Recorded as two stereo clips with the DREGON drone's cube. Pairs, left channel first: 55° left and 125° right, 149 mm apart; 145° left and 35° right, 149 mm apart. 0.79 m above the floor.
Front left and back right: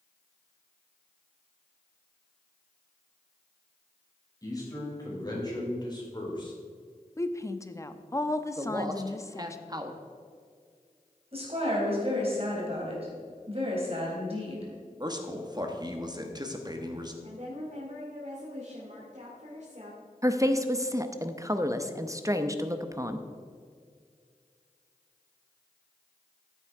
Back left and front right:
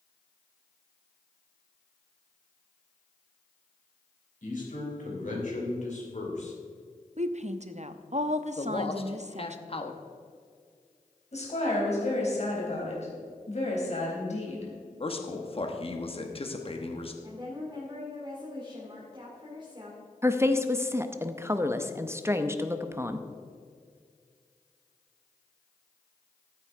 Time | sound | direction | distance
4.4 | a man speaking | 120° left | 4.5 m
7.2 | a woman speaking | 10° right | 0.6 m
8.6 | a man speaking | straight behind | 1.0 m
11.3 | a woman speaking | 175° right | 3.5 m
15.0 | a man speaking | straight behind | 1.2 m
17.2 | a woman speaking | 90° right | 2.5 m
20.2 | a woman speaking | 85° right | 0.6 m